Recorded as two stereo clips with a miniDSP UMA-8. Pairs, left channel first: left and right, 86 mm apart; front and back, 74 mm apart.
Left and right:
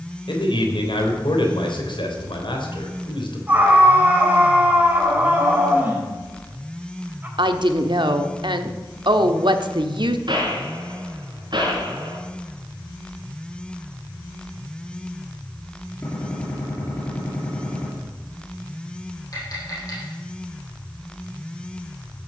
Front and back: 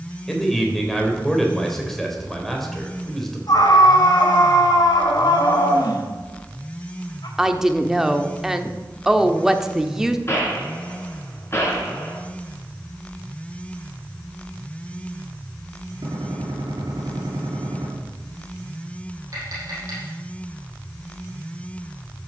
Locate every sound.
0.3 s a man speaking: 85° left, 3 m
3.5 s a scream: 20° right, 3.5 m
7.4 s a woman speaking: 95° right, 1.2 m
10.3 s a gunshot: 55° right, 4 m
16.0 s a gunshot: 155° left, 5.5 m
19.3 s tapping: 135° left, 7 m